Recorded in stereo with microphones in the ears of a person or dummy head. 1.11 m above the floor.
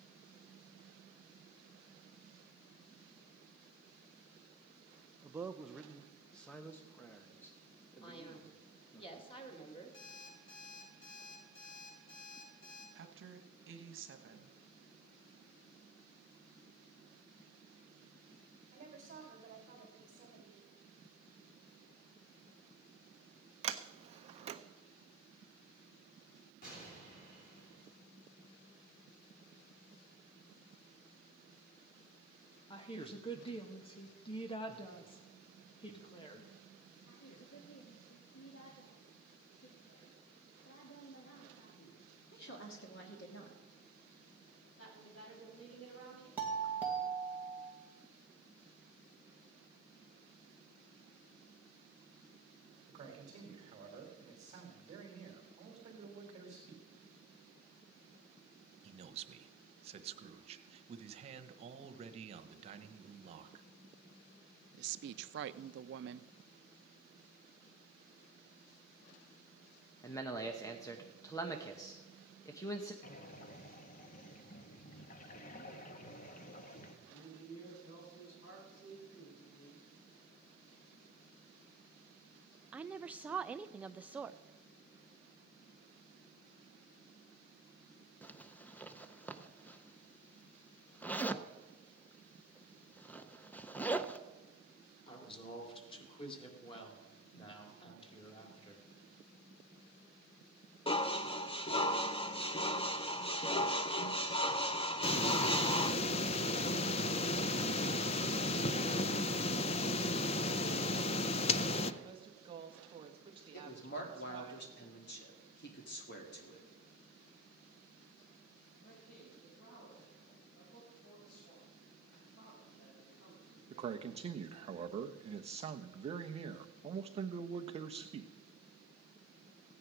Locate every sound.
5.2 s a man speaking: 15° right (ahead or behind), 0.6 m; by 9.0 s 15° left (ahead or behind), 2.5 m
8.0 s a man speaking: 30° left (ahead or behind), 2 m
9.9 s an alarm clock: 70° left (ahead or behind), 5 m
12.9 s a woman speaking: 70° right (ahead or behind), 1.4 m
18.7 s a woman speaking: 40° right (ahead or behind), 3 m
23.6 s a sliding door: 35° right (ahead or behind), 0.6 m
26.6 s an explosion: 55° left (ahead or behind), 4 m
32.7 s a woman speaking: 25° left (ahead or behind), 1.5 m
37.1 s a woman speaking: 70° left (ahead or behind), 2.5 m
42.3 s a woman speaking: 65° left (ahead or behind), 1.8 m
44.8 s a woman speaking: 75° left (ahead or behind), 7.5 m
46.4 s a doorbell: 10° right (ahead or behind), 2.0 m
52.9 s a man speaking: 40° right (ahead or behind), 3 m
58.8 s a man speaking: 40° right (ahead or behind), 1.1 m
64.8 s a woman speaking: 70° right (ahead or behind), 0.6 m
70.0 s a man speaking: 15° left (ahead or behind), 0.8 m
73.0 s breathing: 50° left (ahead or behind), 1.0 m
77.1 s a man speaking: 85° left, 8 m
82.7 s a woman speaking: 5° right (ahead or behind), 0.5 m
88.2 s a zipper: 5° left (ahead or behind), 0.6 m
95.1 s a woman speaking: 30° left (ahead or behind), 2.5 m
100.9 s dishes clattering: 30° left (ahead or behind), 0.6 m
105.0 s a hiss: 30° left (ahead or behind), 0.6 m
112.0 s a woman speaking: 30° right (ahead or behind), 1.5 m
113.5 s a woman speaking: 60° left (ahead or behind), 2.5 m
118.8 s a man speaking: 70° left (ahead or behind), 6 m
123.7 s a man speaking: 35° right (ahead or behind), 0.9 m